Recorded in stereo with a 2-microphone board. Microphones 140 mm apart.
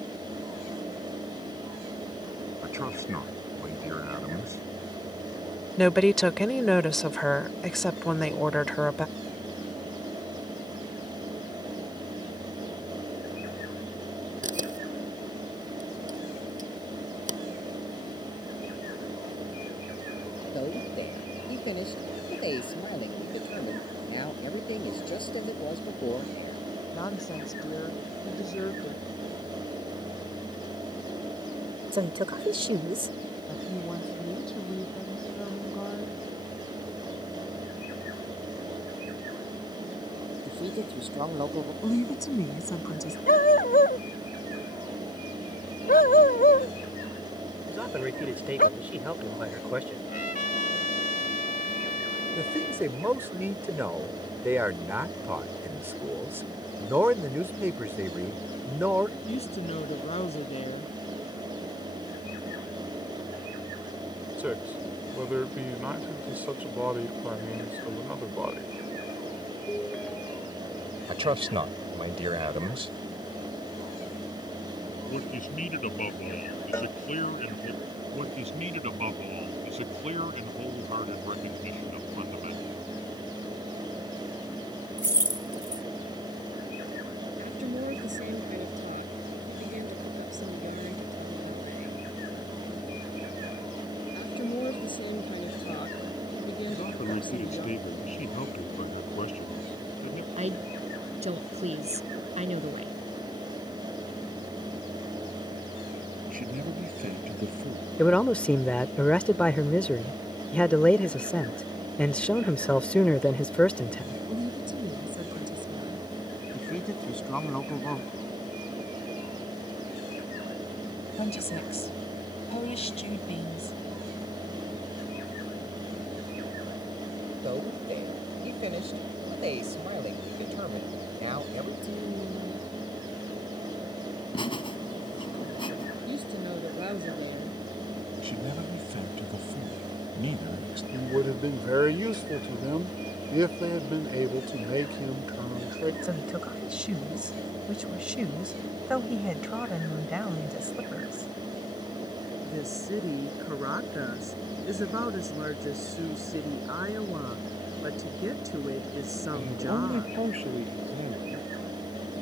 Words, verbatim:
I trust not, my dear Adams. Nobody took any notice of her, except when they ordered her about. So there, he finished with a smiling, determined, now everything is just as it was before. Nonsense, dear. You deserved it. So he took off his shoes. But he wants me to read them, Sir Ermengarde. Defeated through strong local... Leave it to me, said Princess. His often repeated statement that she helped him by her question. The things they most need to know, they are not taught in the schools, nor in the newspapers they read, nor... Used to know that Rosa there. Six, whether it be united to such a body by means of another body. I trust not, my dear Adams. What is needed above all is a clear and what is needed above all is a clear and wholehearted recognition of fundamentals. After more of the same kind of talk, he began to cook up some yarn to tell Monday. After more of the same kind of talk, he began to cook up some yarn. She helped him by her questions. I don't, please. I know the way. Should never be faint to the full. It would almost seem that, arrested by her misery, he had delayed his ascent, and shown himself sooner than his first intent. Leave it to me, said Princess Anne. Defeated through strong local vote. twenty-six. Polish stewed beans. So there, he finished with a smiling, determined, now everything... Used to know that Rosa there should never be fed to the full, neither it would have been very useful to them if they had been able to make him turn traitor. So he took off his shoes, which were shoes, though he had trodden them down into slippers. This city, Caracas, is about as large as Sioux City, Iowa, but to get to it is some job. Only partially examined.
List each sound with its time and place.
2.6 s a man speaking: 20° right (ahead or behind)
5.8 s a woman speaking: 5° left (ahead or behind)
14.4 s a camera shutter: 65° right (ahead or behind)
20.5 s a man speaking: 35° left (ahead or behind)
26.9 s a woman speaking: 30° left (ahead or behind)
31.9 s a woman speaking: 35° right (ahead or behind)
33.5 s a woman speaking: 5° left (ahead or behind)
40.5 s a man speaking: 35° right (ahead or behind)
41.8 s a woman speaking: 25° left (ahead or behind)
43.3 s a dog barking: 85° left
47.7 s a man speaking: 10° right (ahead or behind)
50.1 s a trumpet: 70° left (ahead or behind)
52.4 s a man speaking: 15° right (ahead or behind)
59.3 s a woman speaking: 45° left (ahead or behind)
64.4 s a man speaking: 10° right (ahead or behind)
69.7 s a ringtone: 10° left (ahead or behind)
71.1 s a man speaking: 40° right (ahead or behind)
75.1 s a man speaking: 75° left (ahead or behind)
76.7 s a cowbell: 20° left (ahead or behind)
78.1 s a man speaking: 50° right (ahead or behind)
85.0 s keys jangling: 65° right (ahead or behind)
87.4 s a woman speaking: 65° right (ahead or behind)
94.2 s a woman speaking: 35° left (ahead or behind)
96.7 s a man speaking: 60° left (ahead or behind)
100.4 s a woman speaking: 50° right (ahead or behind)
106.3 s a man speaking: 75° right (ahead or behind)
108.0 s a man speaking: 10° left (ahead or behind)
114.3 s a woman speaking: 35° right (ahead or behind)
116.5 s a man speaking: 10° left (ahead or behind)
121.2 s a woman speaking: 50° left (ahead or behind)
127.4 s a man speaking: 50° right (ahead or behind)
131.8 s a woman speaking: 30° right (ahead or behind)
134.3 s laughter: 35° left (ahead or behind)
136.1 s a woman speaking: 35° right (ahead or behind)
138.2 s a man speaking: 40° right (ahead or behind)
140.9 s a man speaking: 30° right (ahead or behind)
146.0 s a woman speaking: 5° right (ahead or behind)
152.4 s a woman speaking: 25° right (ahead or behind)
159.3 s a man speaking: 45° right (ahead or behind)